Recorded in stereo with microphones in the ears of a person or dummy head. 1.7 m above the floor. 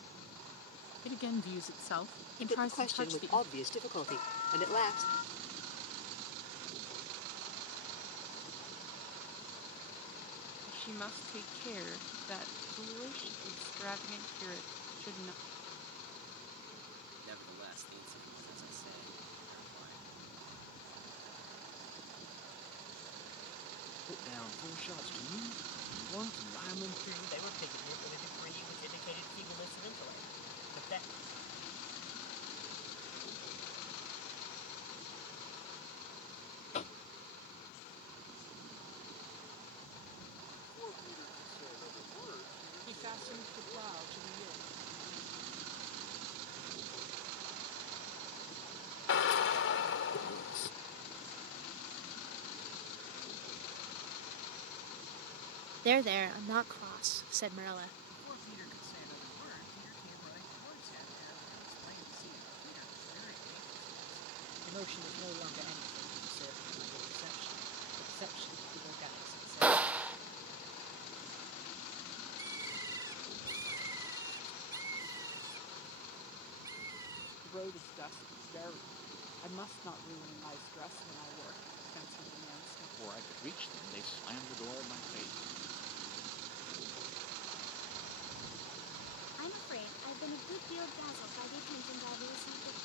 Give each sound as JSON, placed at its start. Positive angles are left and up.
{"t": 1.1, "sound": "a woman speaking", "side_deg": 65}
{"t": 2.4, "sound": "a woman speaking", "side_deg": 50}
{"t": 4.1, "sound": "an alarm", "side_deg": 35}
{"t": 10.7, "sound": "a woman speaking", "side_deg": 0}
{"t": 17.2, "sound": "a man speaking", "side_deg": -80}
{"t": 24.1, "sound": "a man speaking", "side_deg": 0}
{"t": 27.1, "sound": "a man speaking", "side_deg": 45}
{"t": 36.7, "sound": "knocking", "side_deg": 45}
{"t": 40.6, "sound": "a man speaking", "side_deg": 20}
{"t": 42.9, "sound": "a woman speaking", "side_deg": -20}
{"t": 49.1, "sound": "a drill", "side_deg": 65}
{"t": 55.9, "sound": "a woman speaking", "side_deg": -45}
{"t": 58.1, "sound": "a man speaking", "side_deg": 55}
{"t": 64.7, "sound": "a man speaking", "side_deg": -25}
{"t": 69.6, "sound": "a gunshot", "side_deg": 0}
{"t": 72.4, "sound": "a bird", "side_deg": -25}
{"t": 77.4, "sound": "a woman speaking", "side_deg": 20}
{"t": 83.0, "sound": "a man speaking", "side_deg": 15}
{"t": 89.4, "sound": "a woman speaking", "side_deg": 85}